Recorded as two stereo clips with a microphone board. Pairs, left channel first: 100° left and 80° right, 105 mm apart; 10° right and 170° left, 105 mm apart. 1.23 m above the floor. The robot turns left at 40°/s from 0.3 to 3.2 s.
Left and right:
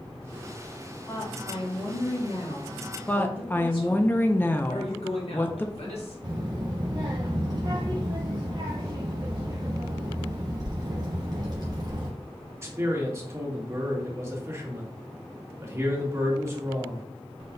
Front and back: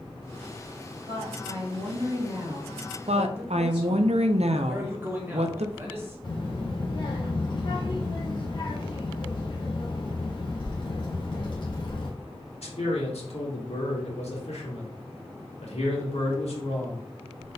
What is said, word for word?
But I am wondering now. But I am wondering now. Where are you going now? What the? Venice? Experience told the bird it was a fisherman, but here the bird was wrong.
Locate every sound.
1.1 s a woman speaking: 175° left, 3 m; by 4.1 s 85° left, 3 m
3.1 s a woman speaking: 175° left, 0.5 m; by 5.7 s 170° left, 0.5 m
4.7 s a man speaking: 105° left, 1.4 m
6.2 s a child speaking: 30° right, 0.6 m
12.6 s a man speaking: 15° right, 1.5 m